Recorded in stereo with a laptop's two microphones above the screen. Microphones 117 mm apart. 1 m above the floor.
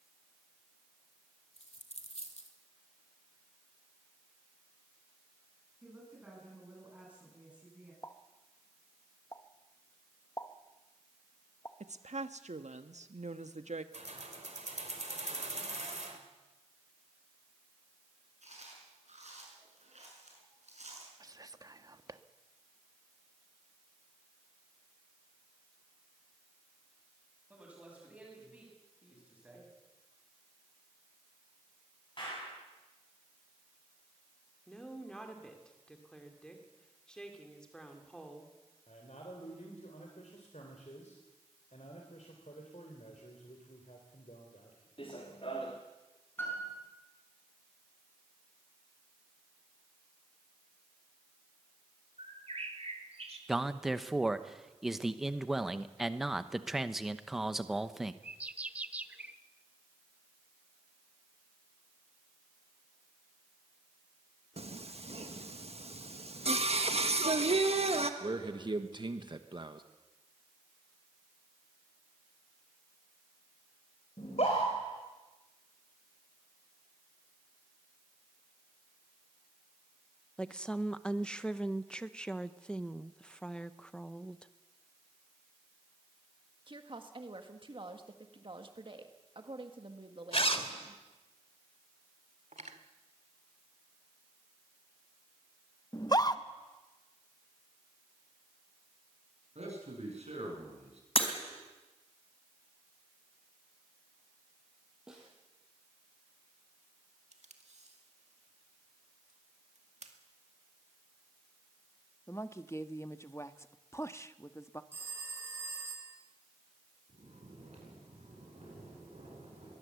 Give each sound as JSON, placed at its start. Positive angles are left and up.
{"t": 1.6, "sound": "a dropped coin", "side_deg": 70, "distance_m": 3.0}
{"t": 5.8, "sound": "a woman speaking", "side_deg": -10, "distance_m": 9.5}
{"t": 8.0, "sound": "a pop", "side_deg": 30, "distance_m": 1.6}
{"t": 11.8, "sound": "a woman speaking", "side_deg": -80, "distance_m": 1.3}
{"t": 13.9, "sound": "keys jangling", "side_deg": -80, "distance_m": 3.0}
{"t": 18.4, "sound": "chewing", "side_deg": -75, "distance_m": 6.5}
{"t": 21.2, "sound": "whispering", "side_deg": -30, "distance_m": 1.3}
{"t": 27.5, "sound": "a woman speaking", "side_deg": -10, "distance_m": 6.5}
{"t": 32.2, "sound": "a clap", "side_deg": 45, "distance_m": 8.5}
{"t": 34.7, "sound": "a woman speaking", "side_deg": 5, "distance_m": 2.5}
{"t": 38.9, "sound": "a man speaking", "side_deg": 85, "distance_m": 3.5}
{"t": 45.0, "sound": "running footsteps", "side_deg": 50, "distance_m": 5.0}
{"t": 46.4, "sound": "a piano", "side_deg": 20, "distance_m": 5.0}
{"t": 52.2, "sound": "a bird", "side_deg": -60, "distance_m": 2.5}
{"t": 53.5, "sound": "a man speaking", "side_deg": -5, "distance_m": 0.9}
{"t": 58.2, "sound": "a bird", "side_deg": -10, "distance_m": 1.0}
{"t": 64.6, "sound": "singing", "side_deg": -60, "distance_m": 1.4}
{"t": 68.2, "sound": "a man speaking", "side_deg": -45, "distance_m": 1.2}
{"t": 74.2, "sound": "a scream", "side_deg": 70, "distance_m": 4.5}
{"t": 80.4, "sound": "a woman speaking", "side_deg": 10, "distance_m": 1.0}
{"t": 86.7, "sound": "a woman speaking", "side_deg": -45, "distance_m": 1.8}
{"t": 90.3, "sound": "a zipper", "side_deg": 55, "distance_m": 2.0}
{"t": 92.5, "sound": "cutlery clinking", "side_deg": -75, "distance_m": 1.8}
{"t": 95.9, "sound": "a scream", "side_deg": 35, "distance_m": 1.2}
{"t": 99.5, "sound": "a man speaking", "side_deg": -65, "distance_m": 8.5}
{"t": 101.2, "sound": "breaking glass", "side_deg": 55, "distance_m": 3.5}
{"t": 105.1, "sound": "a snare drum", "side_deg": -5, "distance_m": 9.0}
{"t": 107.3, "sound": "tape being pulled", "side_deg": -75, "distance_m": 2.0}
{"t": 112.3, "sound": "a woman speaking", "side_deg": 25, "distance_m": 1.3}
{"t": 114.9, "sound": "a phone ringing", "side_deg": -20, "distance_m": 4.0}
{"t": 117.1, "sound": "snoring", "side_deg": -75, "distance_m": 8.0}